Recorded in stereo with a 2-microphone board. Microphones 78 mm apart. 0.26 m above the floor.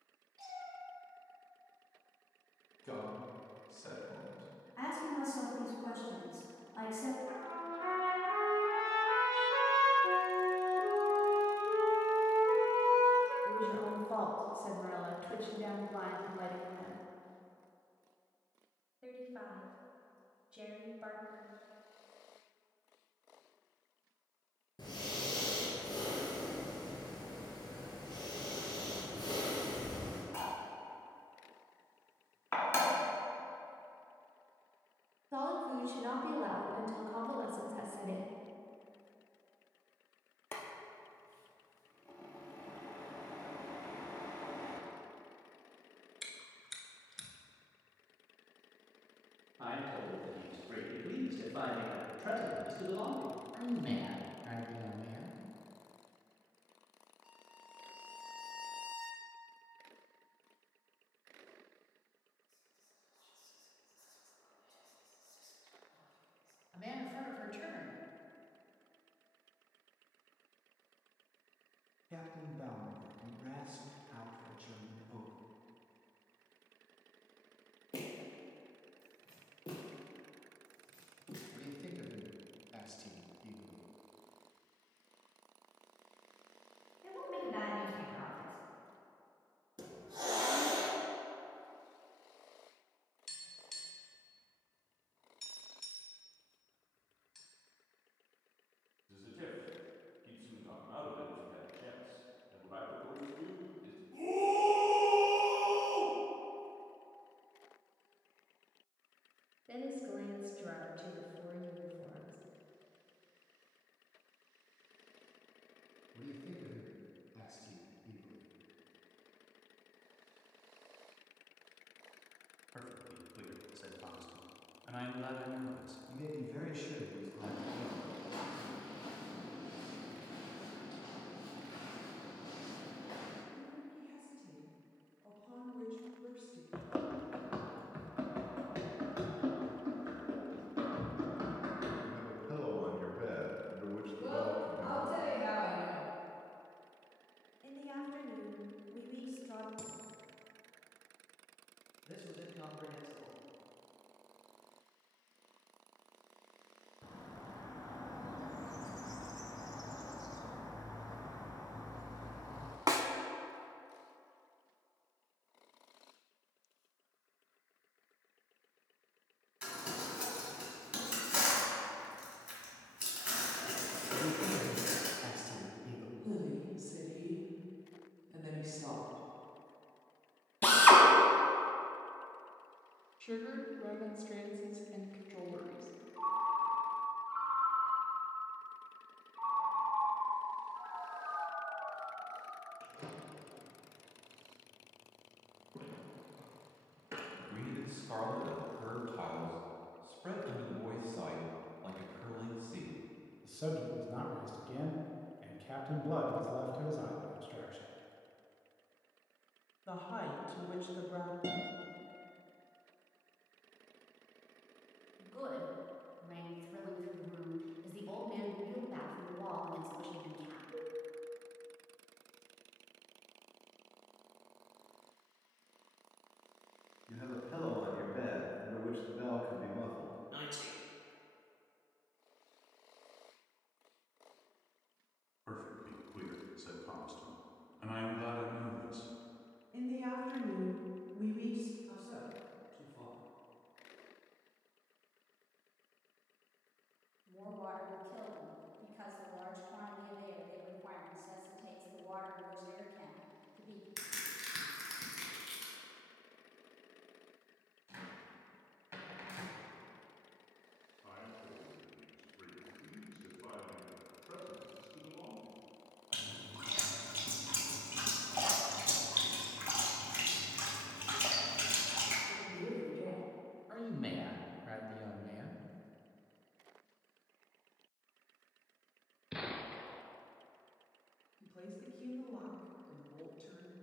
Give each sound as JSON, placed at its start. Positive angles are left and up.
{"t": 0.4, "sound": "a cat meowing", "side_deg": -60, "distance_m": 2.0}
{"t": 2.8, "sound": "a man speaking", "side_deg": 45, "distance_m": 2.0}
{"t": 4.8, "sound": "a woman speaking", "side_deg": 40, "distance_m": 1.7}
{"t": 7.3, "sound": "a trumpet", "side_deg": -65, "distance_m": 1.5}
{"t": 10.0, "sound": "a flute", "side_deg": -60, "distance_m": 1.2}
{"t": 13.4, "sound": "a woman speaking", "side_deg": 25, "distance_m": 1.1}
{"t": 19.0, "sound": "a woman speaking", "side_deg": -15, "distance_m": 1.2}
{"t": 24.8, "sound": "breathing", "side_deg": 75, "distance_m": 1.6}
{"t": 30.3, "sound": "cutlery clinking", "side_deg": 35, "distance_m": 1.6}
{"t": 35.3, "sound": "a woman speaking", "side_deg": -35, "distance_m": 1.3}
{"t": 40.5, "sound": "boiling", "side_deg": 30, "distance_m": 1.2}
{"t": 46.2, "sound": "chewing", "side_deg": 0, "distance_m": 0.9}
{"t": 49.6, "sound": "a man speaking", "side_deg": -50, "distance_m": 2.5}
{"t": 53.5, "sound": "a man speaking", "side_deg": 15, "distance_m": 1.7}
{"t": 57.2, "sound": "a violin", "side_deg": -15, "distance_m": 0.7}
{"t": 62.5, "sound": "whispering", "side_deg": 65, "distance_m": 2.5}
{"t": 66.7, "sound": "a woman speaking", "side_deg": 5, "distance_m": 1.7}
{"t": 72.1, "sound": "a man speaking", "side_deg": -20, "distance_m": 0.9}
{"t": 77.9, "sound": "footsteps", "side_deg": 65, "distance_m": 1.5}
{"t": 81.5, "sound": "a man speaking", "side_deg": 5, "distance_m": 1.0}
{"t": 87.0, "sound": "a woman speaking", "side_deg": 20, "distance_m": 1.9}
{"t": 89.8, "sound": "a hiss", "side_deg": -75, "distance_m": 1.3}
{"t": 93.3, "sound": "tapping", "side_deg": 5, "distance_m": 1.6}
{"t": 99.1, "sound": "a man speaking", "side_deg": -40, "distance_m": 1.4}
{"t": 104.1, "sound": "a scream", "side_deg": -60, "distance_m": 2.0}
{"t": 109.7, "sound": "a woman speaking", "side_deg": -15, "distance_m": 1.1}
{"t": 116.1, "sound": "a man speaking", "side_deg": 45, "distance_m": 2.0}
{"t": 122.7, "sound": "a man speaking", "side_deg": 5, "distance_m": 1.1}
{"t": 126.1, "sound": "a man speaking", "side_deg": 0, "distance_m": 2.0}
{"t": 127.4, "sound": "footsteps", "side_deg": 80, "distance_m": 2.5}
{"t": 133.5, "sound": "a woman speaking", "side_deg": -15, "distance_m": 1.2}
{"t": 136.7, "sound": "running footsteps", "side_deg": 0, "distance_m": 0.9}
{"t": 142.0, "sound": "a man speaking", "side_deg": -10, "distance_m": 1.3}
{"t": 144.2, "sound": "a woman speaking", "side_deg": 50, "distance_m": 2.0}
{"t": 147.6, "sound": "a woman speaking", "side_deg": 35, "distance_m": 1.1}
{"t": 149.8, "sound": "a dropped coin", "side_deg": 10, "distance_m": 0.9}
{"t": 152.1, "sound": "a man speaking", "side_deg": 15, "distance_m": 1.7}
{"t": 157.0, "sound": "a bird", "side_deg": 55, "distance_m": 0.8}
{"t": 162.9, "sound": "a snare drum", "side_deg": -50, "distance_m": 0.5}
{"t": 169.6, "sound": "crumpling", "side_deg": -15, "distance_m": 2.0}
{"t": 174.1, "sound": "a man speaking", "side_deg": -15, "distance_m": 1.2}
{"t": 176.2, "sound": "a woman speaking", "side_deg": -55, "distance_m": 2.0}
{"t": 180.6, "sound": "a drill", "side_deg": 25, "distance_m": 1.1}
{"t": 183.2, "sound": "a woman speaking", "side_deg": 15, "distance_m": 0.9}
{"t": 186.2, "sound": "a ringtone", "side_deg": -20, "distance_m": 1.1}
{"t": 192.8, "sound": "a drawer", "side_deg": -35, "distance_m": 1.4}
{"t": 197.4, "sound": "a man speaking", "side_deg": -25, "distance_m": 1.4}
{"t": 203.4, "sound": "a man speaking", "side_deg": 5, "distance_m": 1.3}
{"t": 209.9, "sound": "a woman speaking", "side_deg": 30, "distance_m": 1.0}
{"t": 211.4, "sound": "a guitar", "side_deg": -35, "distance_m": 1.1}
{"t": 215.2, "sound": "a woman speaking", "side_deg": 5, "distance_m": 1.5}
{"t": 220.7, "sound": "dishes clattering", "side_deg": -50, "distance_m": 2.0}
{"t": 227.1, "sound": "a man speaking", "side_deg": 25, "distance_m": 1.7}
{"t": 230.3, "sound": "a man speaking", "side_deg": -60, "distance_m": 1.9}
{"t": 235.5, "sound": "a man speaking", "side_deg": 10, "distance_m": 1.4}
{"t": 239.7, "sound": "a woman speaking", "side_deg": -40, "distance_m": 1.2}
{"t": 241.9, "sound": "a man speaking", "side_deg": 50, "distance_m": 2.5}
{"t": 247.3, "sound": "a woman speaking", "side_deg": -35, "distance_m": 1.7}
{"t": 254.0, "sound": "a crack", "side_deg": -5, "distance_m": 2.5}
{"t": 257.9, "sound": "a cupboard door", "side_deg": -35, "distance_m": 1.2}
{"t": 261.0, "sound": "a man speaking", "side_deg": 45, "distance_m": 2.0}
{"t": 266.1, "sound": "a splash", "side_deg": -30, "distance_m": 1.2}
{"t": 272.3, "sound": "a woman speaking", "side_deg": 55, "distance_m": 2.5}
{"t": 273.7, "sound": "a man speaking", "side_deg": 10, "distance_m": 1.1}
{"t": 279.3, "sound": "a gunshot", "side_deg": -10, "distance_m": 0.6}
{"t": 281.4, "sound": "a woman speaking", "side_deg": 15, "distance_m": 1.5}